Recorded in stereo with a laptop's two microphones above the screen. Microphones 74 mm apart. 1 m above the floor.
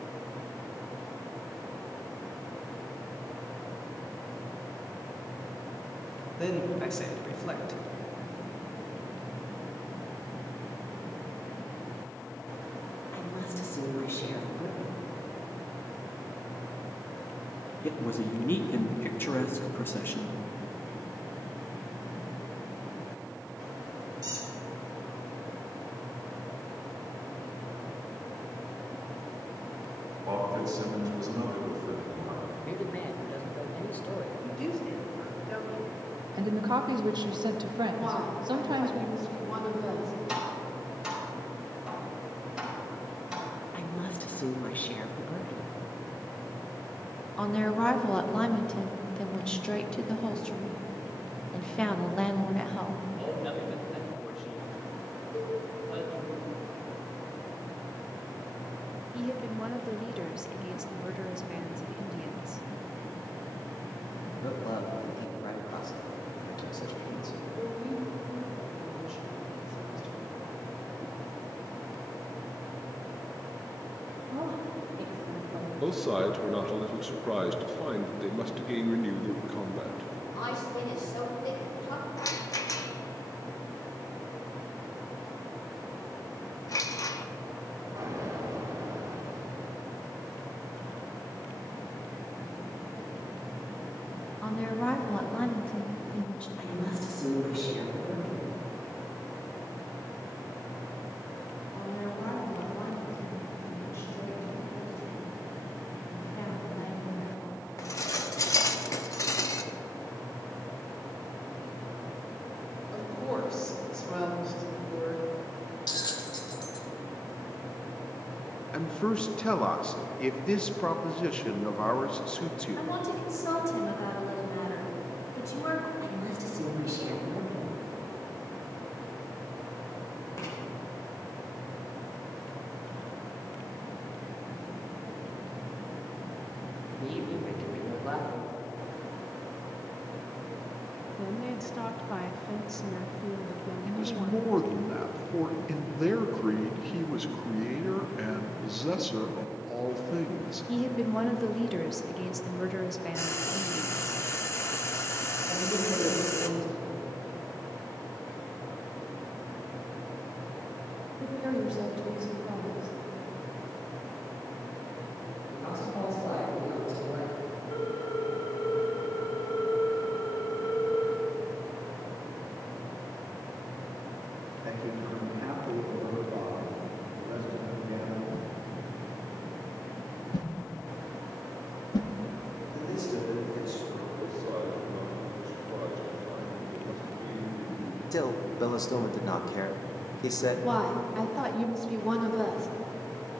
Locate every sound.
6.4 s a man speaking: 10° left (ahead or behind), 1.2 m
13.1 s a woman speaking: 35° left (ahead or behind), 2.5 m
17.8 s a man speaking: 30° left (ahead or behind), 1.4 m
24.2 s a squeak: 70° right (ahead or behind), 3.5 m
30.2 s a man speaking: 70° right (ahead or behind), 4 m
32.6 s a man speaking: 25° left (ahead or behind), 1.2 m
34.4 s a woman speaking: 10° left (ahead or behind), 2 m
36.3 s a woman speaking: 80° right, 0.9 m
38.0 s a woman speaking: 5° left (ahead or behind), 1.7 m
40.3 s tapping: 10° right (ahead or behind), 4.5 m
43.7 s a woman speaking: 20° left (ahead or behind), 0.6 m
47.4 s a woman speaking: 15° left (ahead or behind), 1.0 m
53.2 s a man speaking: centre (ahead or behind), 3.5 m
55.3 s a cowbell: 30° left (ahead or behind), 1.9 m
59.1 s a woman speaking: 10° right (ahead or behind), 0.7 m
64.3 s a man speaking: 70° left (ahead or behind), 1.5 m
67.5 s a woman speaking: 10° right (ahead or behind), 4 m
74.3 s a woman speaking: 80° right, 1.6 m
75.8 s a man speaking: 5° right (ahead or behind), 0.6 m
80.3 s a woman speaking: 70° left (ahead or behind), 3.5 m
82.2 s a rattle: 50° left (ahead or behind), 0.6 m
88.0 s an explosion: 55° right (ahead or behind), 3 m
94.4 s a woman speaking: 15° left (ahead or behind), 1.0 m
96.6 s a woman speaking: 20° left (ahead or behind), 2 m
101.7 s a woman speaking: 45° left (ahead or behind), 3.5 m
107.8 s dishes clattering: 50° left (ahead or behind), 0.8 m
112.9 s a woman speaking: 10° left (ahead or behind), 4 m
115.9 s a bell: 75° left (ahead or behind), 1.1 m
118.7 s a man speaking: 15° left (ahead or behind), 0.5 m
122.8 s a woman speaking: 45° left (ahead or behind), 1.4 m
126.0 s a woman speaking: 50° right (ahead or behind), 3 m
130.4 s writing: 50° left (ahead or behind), 3 m
136.9 s a woman speaking: centre (ahead or behind), 1.5 m
141.2 s a woman speaking: 5° left (ahead or behind), 0.6 m
143.8 s a man speaking: centre (ahead or behind), 0.6 m
150.7 s a woman speaking: centre (ahead or behind), 0.6 m
153.2 s frying: 40° left (ahead or behind), 0.9 m
155.5 s a man speaking: centre (ahead or behind), 1.7 m
161.2 s a woman speaking: 15° right (ahead or behind), 4 m
165.5 s a man speaking: 40° left (ahead or behind), 4 m
167.7 s a ringtone: 75° left (ahead or behind), 1.3 m
174.6 s a man speaking: 75° right (ahead or behind), 2.5 m
178.3 s a whoosh: 65° left (ahead or behind), 0.7 m
182.7 s a man speaking: 80° left, 4.5 m
184.2 s a man speaking: 70° right (ahead or behind), 2.5 m
188.1 s a man speaking: 60° left (ahead or behind), 0.7 m
190.6 s a woman speaking: 5° left (ahead or behind), 1.2 m